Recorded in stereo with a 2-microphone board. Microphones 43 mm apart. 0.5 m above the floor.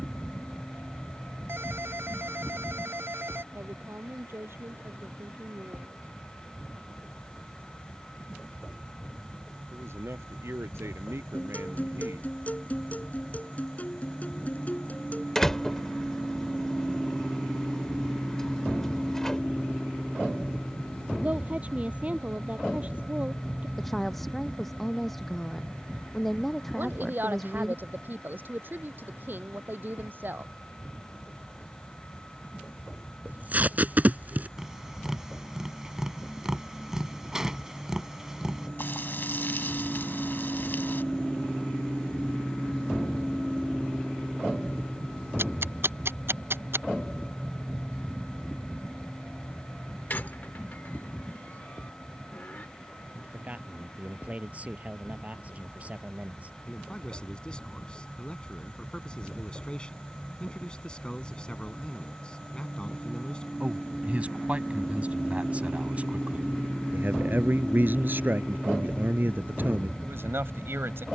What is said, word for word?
By the common judgment of the thinking world. It was enough to irritate a meeker man than he. Go fetch me a sample of that precious wool. The child's strength was almost gone. When they met a traveler, one idiotic habit really... of the people is to attribute to the king what they do themselves. Suit held enough oxygen for several minutes. In the progress of his discourse, the lecturer, for purposes of illustration, introduced the skulls of several animals, mapped on from the most... Oh, he is quite convinced of that, said Alice quickly. They have every reason to strike and form the Army of the Potomac. It was enough to irritate...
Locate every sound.
1.5 s a ringtone: 70° right (ahead or behind)
3.5 s a woman speaking: 70° right (ahead or behind)
9.7 s a man speaking: 75° right (ahead or behind)
11.3 s a guitar: 35° left (ahead or behind)
15.3 s a door slam: 10° left (ahead or behind)
21.2 s a woman speaking: 30° right (ahead or behind)
23.8 s a woman speaking: 5° left (ahead or behind)
26.8 s a woman speaking: 50° right (ahead or behind)
33.2 s tape being pulled: 40° right (ahead or behind)
34.6 s tapping: 10° right (ahead or behind)
38.8 s frying: 50° left (ahead or behind)
45.4 s ticking: 65° right (ahead or behind)
50.1 s a squeak: 45° left (ahead or behind)
53.1 s a man speaking: 35° right (ahead or behind)
56.7 s a man speaking: 20° left (ahead or behind)
63.6 s a man speaking: 30° right (ahead or behind)
66.9 s a man speaking: 50° right (ahead or behind)
70.0 s a man speaking: 65° right (ahead or behind)